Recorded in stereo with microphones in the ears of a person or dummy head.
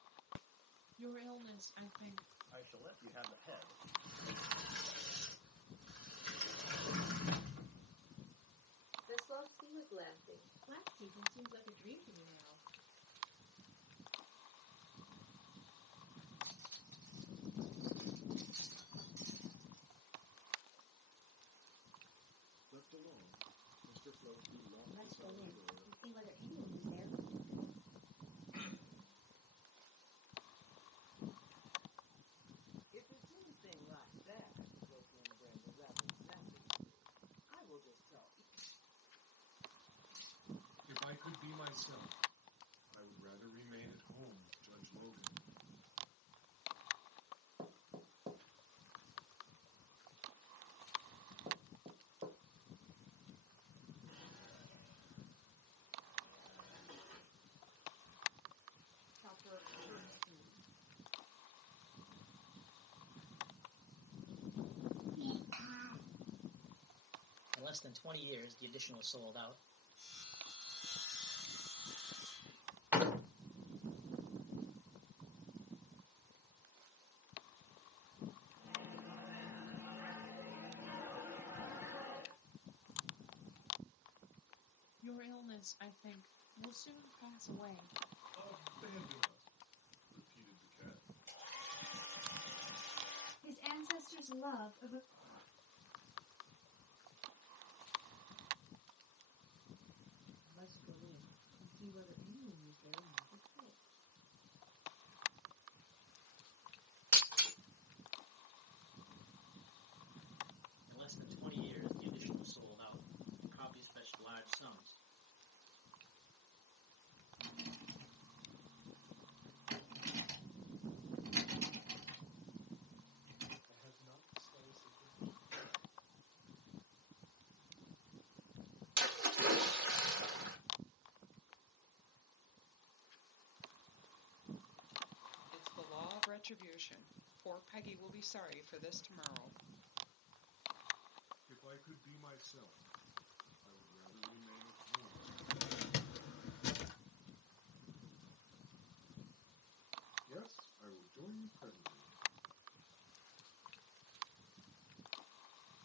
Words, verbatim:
Your illness, I think. I shall let you have the head. That's all see with glamping. Glamping seems like a dream to me now. Left alone, Mister Flosky locked the cellar door. To see whether anyone is there. If it's anything like that, broke in Brenda rather snappily, I will just tell you. If I could be myself, I would rather remain at home with Judge Logan. Chapter thirteen. In less than twenty years, the edition was sold out. Your illness, I think, will soon pass away. Oh, Bandana, repeated the cat. His ancestors' love of a... Let's go in and see whether anyone is there in the place. In less than twenty years, the edition was sold out, and copies fetched large sums. It's the law of retribution. Poor Peggy will be sorry for this tomorrow. If I could be myself, I would rather remain at home. Yes, I will join you presently.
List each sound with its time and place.
1.0 s a woman speaking: 50° right (ahead or behind), 0.8 m
2.5 s a man speaking: 15° right (ahead or behind), 0.8 m
3.8 s a sliding door: 45° right (ahead or behind), 1.4 m
9.1 s a woman speaking: 10° right (ahead or behind), 3.5 m
10.7 s a woman speaking: 55° right (ahead or behind), 1.1 m
16.4 s cutlery clinking: 55° right (ahead or behind), 1.7 m
22.7 s a man speaking: 75° right (ahead or behind), 0.8 m
24.9 s a woman speaking: 20° right (ahead or behind), 2.5 m
28.5 s throat clearing: 25° right (ahead or behind), 3.5 m
32.9 s a woman speaking: centre (ahead or behind), 2.5 m
38.5 s dripping: 15° right (ahead or behind), 2.5 m
40.9 s a man speaking: 70° right (ahead or behind), 1.1 m
47.6 s knocking: 30° right (ahead or behind), 0.6 m
54.1 s a drawer: 40° right (ahead or behind), 2.5 m
59.2 s a woman speaking: 10° right (ahead or behind), 1.1 m
65.1 s a child speaking: 65° right (ahead or behind), 1.0 m
67.5 s a man speaking: 25° right (ahead or behind), 0.8 m
70.0 s sawing: 30° right (ahead or behind), 3 m
72.9 s a door slam: 10° right (ahead or behind), 0.7 m
78.6 s a microwave: 10° right (ahead or behind), 1.1 m
85.0 s a woman speaking: 65° left (ahead or behind), 0.6 m
88.3 s a man speaking: 25° right (ahead or behind), 3 m
91.3 s a hair dryer: 50° right (ahead or behind), 1.9 m
93.4 s a woman speaking: 10° left (ahead or behind), 1.6 m
95.1 s a whoosh: 60° right (ahead or behind), 1.4 m
100.4 s a woman speaking: 50° right (ahead or behind), 1.9 m
107.1 s breaking glass: 50° right (ahead or behind), 1.5 m
110.9 s a man speaking: 60° right (ahead or behind), 1.0 m
117.4 s a rattle: 45° right (ahead or behind), 1.4 m
123.7 s a man speaking: 20° right (ahead or behind), 1.5 m
125.5 s a gunshot: 10° right (ahead or behind), 2.5 m
129.0 s a splash: 50° right (ahead or behind), 1.1 m
135.5 s a woman speaking: 60° left (ahead or behind), 0.5 m
141.5 s a man speaking: 20° left (ahead or behind), 1.1 m
145.2 s a cupboard door: 50° left (ahead or behind), 0.6 m
150.3 s a man speaking: 10° left (ahead or behind), 1.7 m